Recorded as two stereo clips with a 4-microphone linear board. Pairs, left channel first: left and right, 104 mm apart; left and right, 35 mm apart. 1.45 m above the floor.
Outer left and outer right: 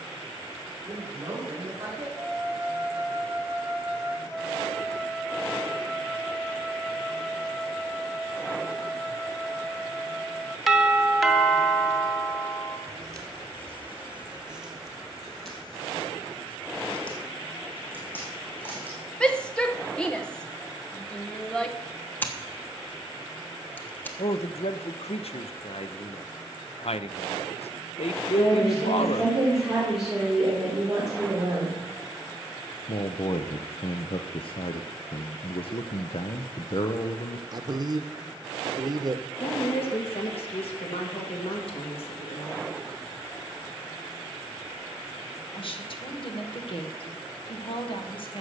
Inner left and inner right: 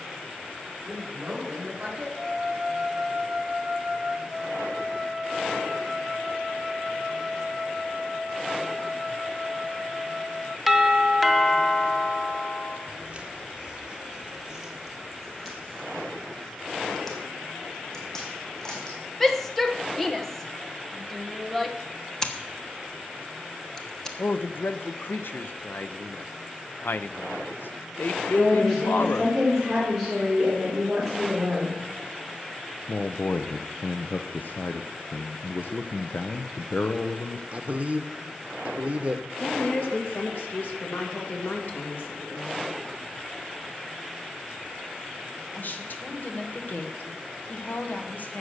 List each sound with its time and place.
0.8 s a woman speaking: 25° right (ahead or behind), 7 m
2.1 s a flute: 20° right (ahead or behind), 2 m
4.3 s a flute: 5° left (ahead or behind), 0.6 m
10.7 s a doorbell: centre (ahead or behind), 0.9 m
12.9 s footsteps: 30° right (ahead or behind), 1.6 m; by 19.0 s 20° left (ahead or behind), 4 m
19.2 s a shout: 10° left (ahead or behind), 1.2 m
22.2 s scissors: 15° left (ahead or behind), 1.2 m
24.2 s a man speaking: 70° left (ahead or behind), 0.6 m
28.3 s a woman speaking: centre (ahead or behind), 4.5 m
32.9 s a man speaking: 60° left (ahead or behind), 0.6 m
37.5 s a man speaking: 40° right (ahead or behind), 0.7 m
39.4 s a woman speaking: 65° left (ahead or behind), 2 m
45.5 s a woman speaking: 55° left (ahead or behind), 1.5 m